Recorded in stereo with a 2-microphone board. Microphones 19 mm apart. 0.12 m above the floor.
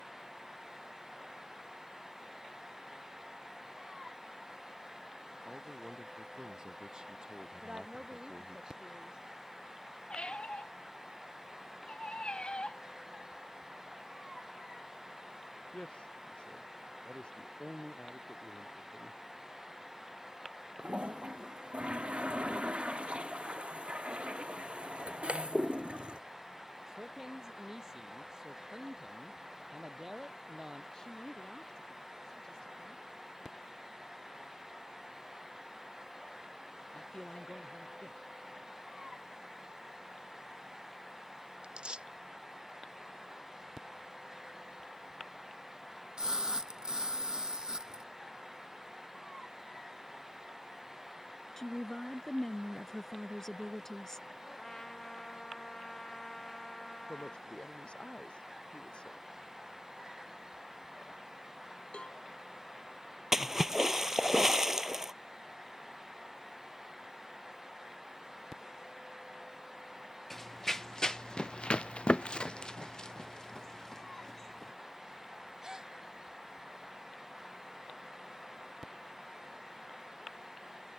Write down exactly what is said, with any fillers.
All the wonderful things of which he told had but happened no before he... Such feelings. Yes, he said. That is the only adequate relief for him. Serpens nisi serpentum anaderit non chimidiacticum. I feel I'm going to have a fit. She revived the memory of her father's abilities. From look to the enemy's eyes, he would say.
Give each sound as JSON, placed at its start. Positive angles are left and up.
{"t": 5.5, "sound": "a man speaking", "side_deg": -35}
{"t": 7.6, "sound": "a woman speaking", "side_deg": -40}
{"t": 10.1, "sound": "a squeak", "side_deg": 70}
{"t": 15.7, "sound": "a man speaking", "side_deg": 65}
{"t": 20.8, "sound": "a toilet flushing", "side_deg": -85}
{"t": 26.9, "sound": "a man speaking", "side_deg": -35}
{"t": 30.9, "sound": "a woman speaking", "side_deg": 35}
{"t": 36.9, "sound": "a man speaking", "side_deg": 60}
{"t": 41.6, "sound": "tearing paper", "side_deg": -60}
{"t": 46.2, "sound": "a splash", "side_deg": -40}
{"t": 51.6, "sound": "a woman speaking", "side_deg": 20}
{"t": 54.4, "sound": "a trumpet", "side_deg": 35}
{"t": 57.1, "sound": "a woman speaking", "side_deg": 65}
{"t": 61.9, "sound": "a cowbell", "side_deg": 80}
{"t": 63.3, "sound": "a splash", "side_deg": -25}
{"t": 70.3, "sound": "running footsteps", "side_deg": 20}
{"t": 75.6, "sound": "a gasp", "side_deg": -30}